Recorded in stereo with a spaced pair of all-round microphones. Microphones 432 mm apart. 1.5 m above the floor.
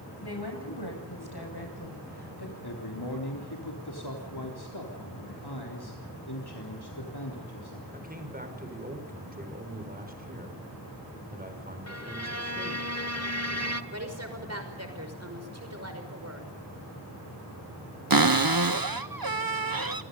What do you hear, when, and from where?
0.2 s a woman speaking: 65° left (ahead or behind), 7 m
2.6 s a man speaking: 65° left (ahead or behind), 3.5 m
7.9 s a man speaking: 20° right (ahead or behind), 5.5 m
11.9 s a violin: 35° left (ahead or behind), 1.4 m
13.9 s a woman speaking: 35° right (ahead or behind), 5.5 m
18.1 s a cupboard door: 55° right (ahead or behind), 1.1 m